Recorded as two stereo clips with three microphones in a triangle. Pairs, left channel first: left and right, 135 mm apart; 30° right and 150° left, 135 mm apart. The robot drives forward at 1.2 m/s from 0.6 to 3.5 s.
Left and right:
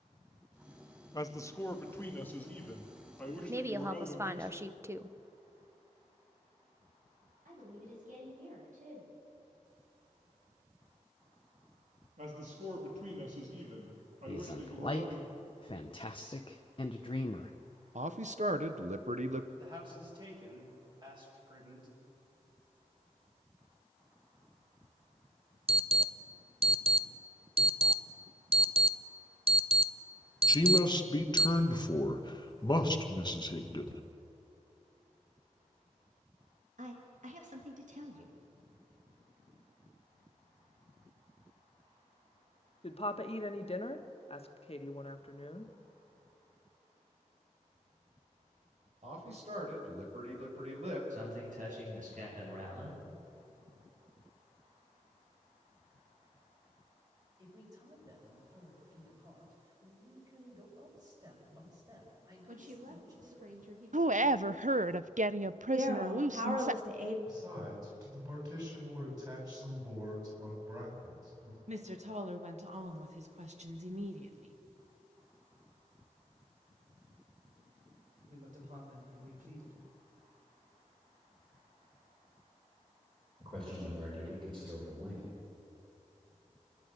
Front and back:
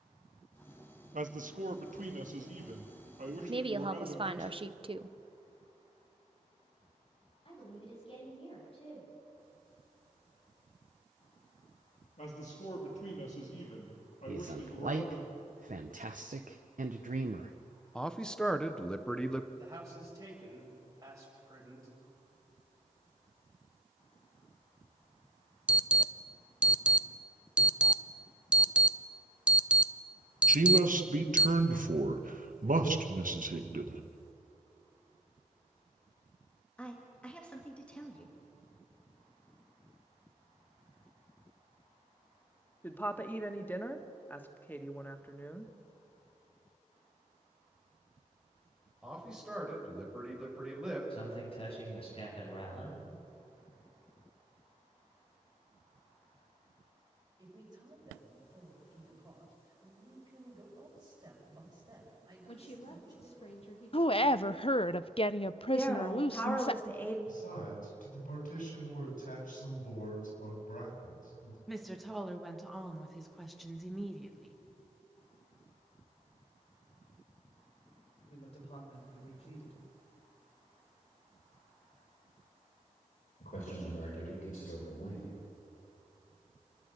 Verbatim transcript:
As the score between us is even, I wish Maybe you'll help us find our sheep too. I believe it is getting nearer too. As the score between us is even, I wish that you were light, fantastic, and a dreamer. Off he started, lipperty-lip. The house is taken, asked Prudent. She must be turned for, must Missus Higdon. I, I have something to tell you. Did Papa eat any dinner? Asked Katie one afternoon. Off he started, lipperty-lipperty-lip. Something touching Miss Cacamarella? If we tie them both in a knot, we can go up step by step. I when she left the stranger, he who ever heard of getting a prisoner loose and set to able. Besides, to the partition were attached some boards on brackets. Mister Toller went on with his questions immediately. We were to have them retrieved. The question of our duty consists overwhelming.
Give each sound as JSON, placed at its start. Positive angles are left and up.
{"t": 1.1, "sound": "a man speaking", "azimuth_deg": 150, "distance_m": 1.1}
{"t": 3.5, "sound": "a woman speaking", "azimuth_deg": -160, "distance_m": 0.9}
{"t": 7.5, "sound": "a woman speaking", "azimuth_deg": -75, "distance_m": 9.5}
{"t": 12.2, "sound": "a man speaking", "azimuth_deg": -60, "distance_m": 3.0}
{"t": 14.3, "sound": "a man speaking", "azimuth_deg": 140, "distance_m": 0.8}
{"t": 17.9, "sound": "a man speaking", "azimuth_deg": -115, "distance_m": 0.9}
{"t": 19.6, "sound": "a man speaking", "azimuth_deg": -145, "distance_m": 7.0}
{"t": 25.7, "sound": "an alarm", "azimuth_deg": -130, "distance_m": 0.6}
{"t": 30.5, "sound": "a man speaking", "azimuth_deg": 145, "distance_m": 1.7}
{"t": 36.8, "sound": "a woman speaking", "azimuth_deg": -110, "distance_m": 2.5}
{"t": 42.8, "sound": "a woman speaking", "azimuth_deg": 45, "distance_m": 1.5}
{"t": 49.0, "sound": "a man speaking", "azimuth_deg": -125, "distance_m": 6.0}
{"t": 51.1, "sound": "a man speaking", "azimuth_deg": -75, "distance_m": 9.5}
{"t": 57.4, "sound": "a man speaking", "azimuth_deg": -150, "distance_m": 7.0}
{"t": 62.5, "sound": "a woman speaking", "azimuth_deg": -70, "distance_m": 2.5}
{"t": 63.9, "sound": "a woman speaking", "azimuth_deg": -75, "distance_m": 0.5}
{"t": 65.7, "sound": "a woman speaking", "azimuth_deg": -105, "distance_m": 3.0}
{"t": 67.3, "sound": "a man speaking", "azimuth_deg": -30, "distance_m": 8.5}
{"t": 71.7, "sound": "a woman speaking", "azimuth_deg": -120, "distance_m": 2.0}
{"t": 78.3, "sound": "a man speaking", "azimuth_deg": -70, "distance_m": 6.0}
{"t": 83.4, "sound": "a man speaking", "azimuth_deg": -35, "distance_m": 5.5}